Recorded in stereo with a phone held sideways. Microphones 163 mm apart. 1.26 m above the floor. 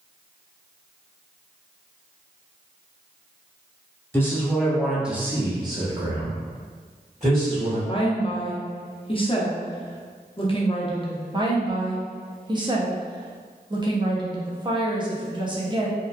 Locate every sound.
4.1 s a man speaking: 15° left (ahead or behind), 0.9 m; by 7.8 s 35° right (ahead or behind), 1.5 m
7.9 s a woman speaking: 35° left (ahead or behind), 0.6 m
11.3 s a woman speaking: 30° right (ahead or behind), 0.6 m